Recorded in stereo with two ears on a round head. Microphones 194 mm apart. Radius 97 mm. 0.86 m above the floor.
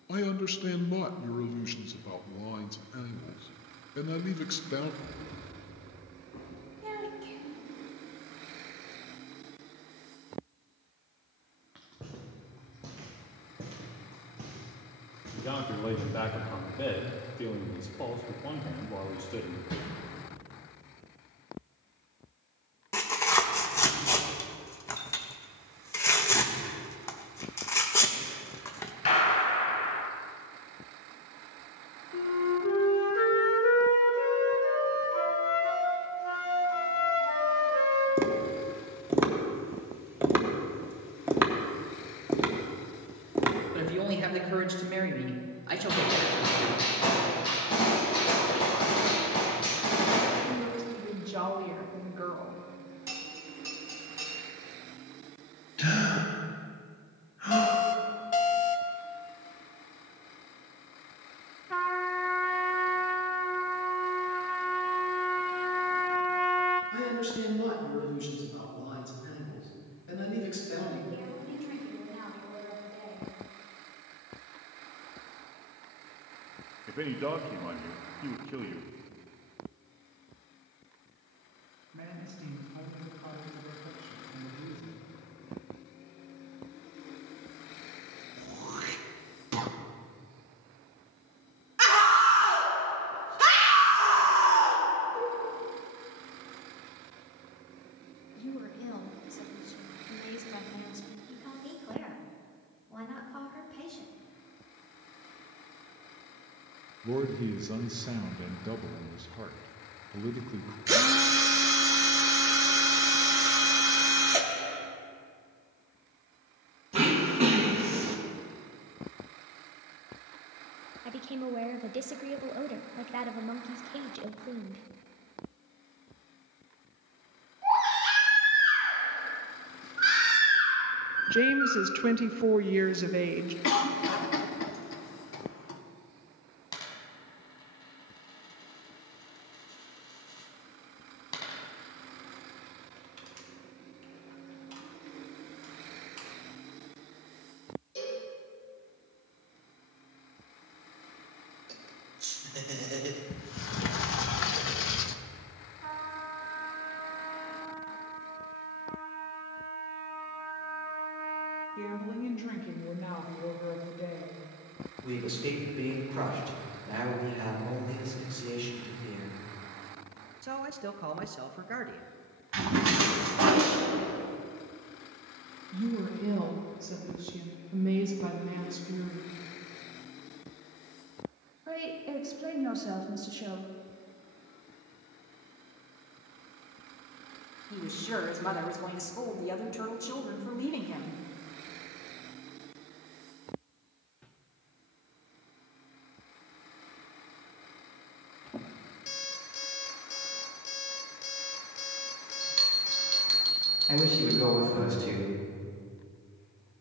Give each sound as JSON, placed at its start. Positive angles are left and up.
{"t": 0.1, "sound": "a man speaking", "side_deg": 45, "distance_m": 0.6}
{"t": 5.0, "sound": "a thud", "side_deg": 30, "distance_m": 4.5}
{"t": 6.8, "sound": "a child speaking", "side_deg": -30, "distance_m": 1.8}
{"t": 11.8, "sound": "footsteps", "side_deg": -5, "distance_m": 3.0}
{"t": 15.3, "sound": "a man speaking", "side_deg": 15, "distance_m": 1.4}
{"t": 19.7, "sound": "a whoosh", "side_deg": 20, "distance_m": 3.0}
{"t": 22.9, "sound": "tearing paper", "side_deg": 15, "distance_m": 0.8}
{"t": 29.1, "sound": "a gunshot", "side_deg": 30, "distance_m": 1.9}
{"t": 32.1, "sound": "a flute", "side_deg": 75, "distance_m": 2.0}
{"t": 38.2, "sound": "tapping", "side_deg": -10, "distance_m": 0.9}
{"t": 43.7, "sound": "a man speaking", "side_deg": -40, "distance_m": 1.8}
{"t": 45.9, "sound": "a gunshot", "side_deg": 25, "distance_m": 5.5}
{"t": 50.5, "sound": "a woman speaking", "side_deg": -20, "distance_m": 1.6}
{"t": 53.1, "sound": "a bell", "side_deg": -15, "distance_m": 3.0}
{"t": 55.8, "sound": "a gasp", "side_deg": 65, "distance_m": 4.5}
{"t": 57.5, "sound": "an alarm", "side_deg": 35, "distance_m": 0.7}
{"t": 61.7, "sound": "a trumpet", "side_deg": 0, "distance_m": 1.4}
{"t": 66.9, "sound": "a man speaking", "side_deg": 55, "distance_m": 4.5}
{"t": 71.1, "sound": "a woman speaking", "side_deg": -30, "distance_m": 4.0}
{"t": 76.9, "sound": "a man speaking", "side_deg": -10, "distance_m": 0.8}
{"t": 81.9, "sound": "a man speaking", "side_deg": -70, "distance_m": 1.7}
{"t": 88.4, "sound": "throat clearing", "side_deg": -75, "distance_m": 1.0}
{"t": 91.8, "sound": "a scream", "side_deg": -75, "distance_m": 2.5}
{"t": 95.1, "sound": "a cowbell", "side_deg": 20, "distance_m": 5.5}
{"t": 98.4, "sound": "a woman speaking", "side_deg": 50, "distance_m": 1.1}
{"t": 101.3, "sound": "a woman speaking", "side_deg": 0, "distance_m": 2.5}
{"t": 107.0, "sound": "a man speaking", "side_deg": -20, "distance_m": 0.7}
{"t": 110.9, "sound": "a drill", "side_deg": -15, "distance_m": 0.7}
{"t": 116.9, "sound": "throat clearing", "side_deg": -30, "distance_m": 1.4}
{"t": 121.0, "sound": "a woman speaking", "side_deg": -30, "distance_m": 0.5}
{"t": 127.6, "sound": "a baby crying", "side_deg": -20, "distance_m": 3.5}
{"t": 131.3, "sound": "a woman speaking", "side_deg": -40, "distance_m": 0.5}
{"t": 133.6, "sound": "a cough", "side_deg": 60, "distance_m": 1.4}
{"t": 136.7, "sound": "a dropped coin", "side_deg": 20, "distance_m": 1.8}
{"t": 143.0, "sound": "crushing", "side_deg": -35, "distance_m": 1.9}
{"t": 147.9, "sound": "a cowbell", "side_deg": 25, "distance_m": 6.0}
{"t": 151.7, "sound": "laughter", "side_deg": -50, "distance_m": 2.0}
{"t": 153.3, "sound": "a sliding door", "side_deg": 60, "distance_m": 0.6}
{"t": 155.8, "sound": "a trumpet", "side_deg": -65, "distance_m": 3.0}
{"t": 161.8, "sound": "a woman speaking", "side_deg": 35, "distance_m": 1.1}
{"t": 165.0, "sound": "a man speaking", "side_deg": -25, "distance_m": 3.0}
{"t": 170.4, "sound": "a man speaking", "side_deg": -40, "distance_m": 0.6}
{"t": 172.5, "sound": "a splash", "side_deg": -60, "distance_m": 1.0}
{"t": 175.7, "sound": "a woman speaking", "side_deg": -35, "distance_m": 1.1}
{"t": 181.7, "sound": "a woman speaking", "side_deg": -15, "distance_m": 1.2}
{"t": 187.7, "sound": "a woman speaking", "side_deg": 15, "distance_m": 1.4}
{"t": 194.2, "sound": "a whoosh", "side_deg": 5, "distance_m": 0.7}
{"t": 199.1, "sound": "an alarm clock", "side_deg": 30, "distance_m": 1.2}
{"t": 202.4, "sound": "a bell", "side_deg": -25, "distance_m": 3.0}
{"t": 203.9, "sound": "a man speaking", "side_deg": -15, "distance_m": 5.0}